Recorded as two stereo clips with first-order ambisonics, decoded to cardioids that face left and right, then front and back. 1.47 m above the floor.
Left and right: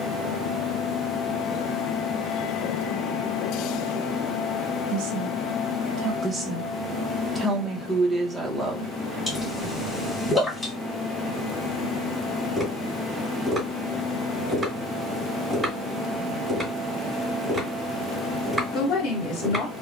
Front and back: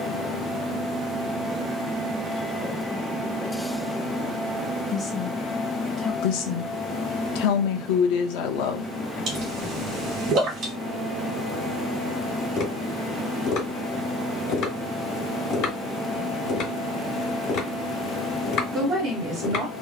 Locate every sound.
4.9 s a woman speaking: 60° right, 0.8 m
6.2 s a woman speaking: 10° right, 0.8 m
9.3 s a pop: 170° left, 1.4 m
12.6 s tapping: straight ahead, 1.9 m
18.7 s a woman speaking: 120° left, 1.6 m